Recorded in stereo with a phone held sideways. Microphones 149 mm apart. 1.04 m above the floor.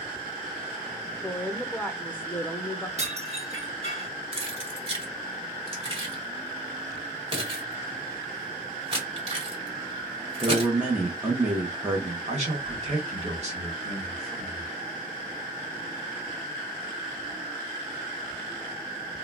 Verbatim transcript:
Poema brightness lit only behind. There were many unmated cardinals. I shall protect you, Darkseer, and your friend.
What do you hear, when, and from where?
1.2 s a woman speaking: 10° left (ahead or behind), 0.5 m
3.0 s dishes clattering: 40° right (ahead or behind), 1.0 m
4.3 s keys jangling: 35° right (ahead or behind), 1.4 m
10.4 s a man speaking: 10° right (ahead or behind), 0.7 m
12.3 s a man speaking: 45° right (ahead or behind), 1.4 m